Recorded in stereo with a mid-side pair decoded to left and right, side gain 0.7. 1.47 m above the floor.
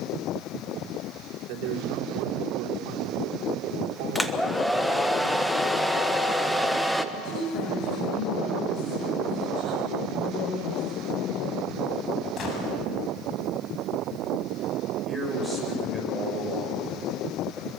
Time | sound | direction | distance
1.5 | a man speaking | 65° right | 4.5 m
4.2 | a hair dryer | straight ahead | 1.3 m
7.2 | a woman speaking | 55° left | 5.5 m
12.4 | a gunshot | 35° left | 7.5 m
15.1 | a man speaking | straight ahead | 8 m